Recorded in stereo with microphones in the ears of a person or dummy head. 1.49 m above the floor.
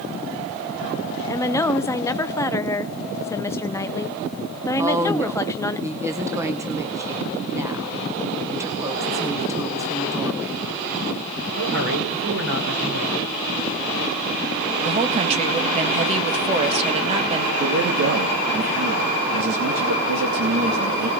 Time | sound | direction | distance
1.3 | a woman speaking | 10° left (ahead or behind) | 0.7 m
4.8 | a woman speaking | 15° right (ahead or behind) | 1.3 m
11.6 | a man speaking | 70° right (ahead or behind) | 4.5 m
14.8 | a woman speaking | 30° right (ahead or behind) | 1.6 m
17.6 | a man speaking | 70° right (ahead or behind) | 2 m